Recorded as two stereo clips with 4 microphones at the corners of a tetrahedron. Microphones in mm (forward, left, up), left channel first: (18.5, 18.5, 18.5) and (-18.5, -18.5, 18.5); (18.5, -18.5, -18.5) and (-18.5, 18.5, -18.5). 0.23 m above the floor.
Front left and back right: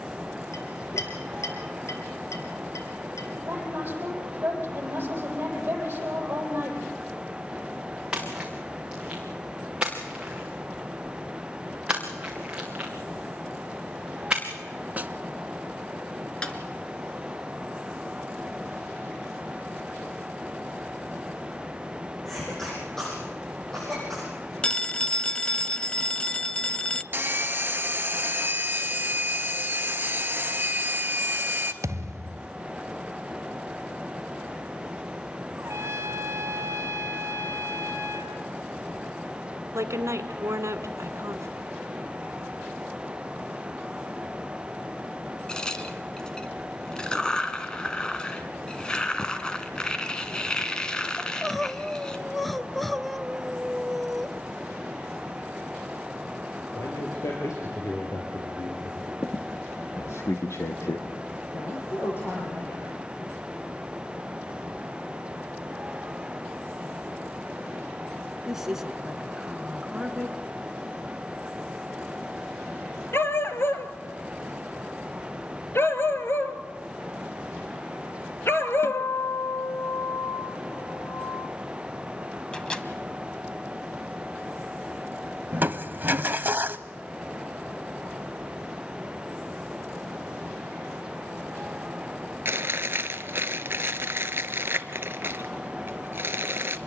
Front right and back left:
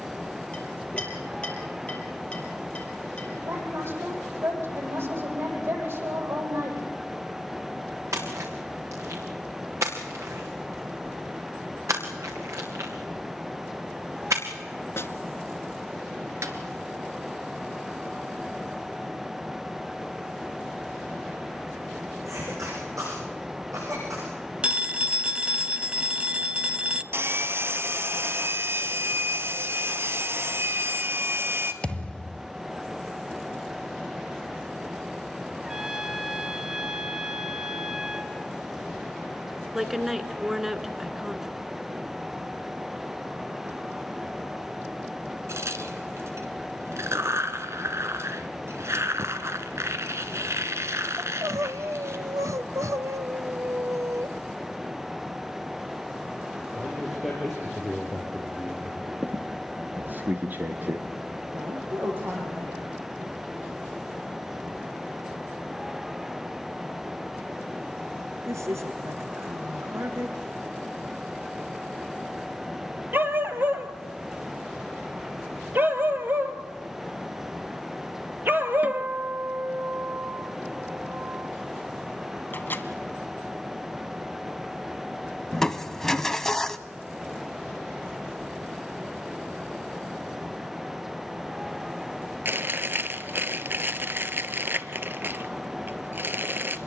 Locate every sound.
0.5 s a clink: 20° left, 4.5 m
3.5 s a woman speaking: 170° left, 10 m
8.1 s a splash: 155° left, 4.5 m
15.0 s a snare drum: 80° right, 1.1 m
16.4 s a snare drum: 115° left, 3 m
22.2 s a cough: 125° left, 9.5 m
24.6 s a phone ringing: 95° left, 0.7 m
27.1 s sawing: 175° left, 1.4 m
31.8 s a thud: 120° right, 1.7 m
35.6 s a trumpet: 155° right, 2.5 m
39.7 s a woman speaking: 150° right, 2 m
45.5 s a crack: 115° left, 1.8 m
51.2 s crying: 130° left, 0.8 m
56.8 s a man speaking: 45° left, 4.5 m
59.2 s a squeak: 80° left, 2 m
61.5 s a woman speaking: 90° left, 7 m
68.5 s a woman speaking: 145° left, 2.5 m
73.1 s a dog barking: 85° left, 2 m
78.8 s a guitar: 75° left, 0.5 m
82.5 s a microwave: 25° right, 1.6 m
85.5 s crushing: 125° right, 0.9 m
92.5 s chewing: straight behind, 1.1 m